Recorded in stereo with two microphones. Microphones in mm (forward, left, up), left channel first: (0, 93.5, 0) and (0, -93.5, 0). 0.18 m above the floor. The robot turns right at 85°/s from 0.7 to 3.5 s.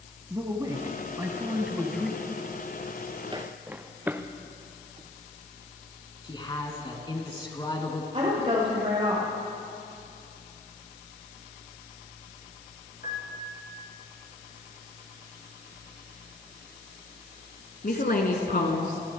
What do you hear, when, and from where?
0.3 s a man speaking: 20° right (ahead or behind), 1.3 m; by 2.2 s 10° left (ahead or behind), 1.3 m
3.3 s footsteps: 25° right (ahead or behind), 1.1 m; by 4.3 s 10° right (ahead or behind), 1.1 m
6.2 s a man speaking: 25° left (ahead or behind), 2 m
8.1 s a woman speaking: 30° right (ahead or behind), 5 m
13.0 s a piano: 55° left (ahead or behind), 5.5 m
17.8 s a woman speaking: 50° left (ahead or behind), 2 m